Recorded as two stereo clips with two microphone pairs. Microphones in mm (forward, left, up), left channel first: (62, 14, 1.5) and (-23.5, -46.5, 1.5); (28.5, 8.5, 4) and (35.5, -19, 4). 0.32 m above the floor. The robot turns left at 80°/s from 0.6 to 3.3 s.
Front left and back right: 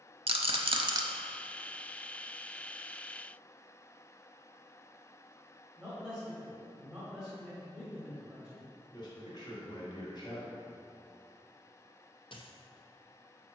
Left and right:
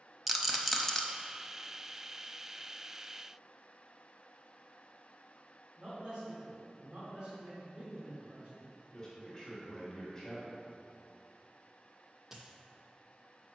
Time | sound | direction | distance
0.3 | a rattle | 160° right | 0.7 m
5.8 | a man speaking | 65° right | 1.7 m
8.9 | a man speaking | 40° left | 1.9 m
12.3 | a dropped coin | straight ahead | 1.0 m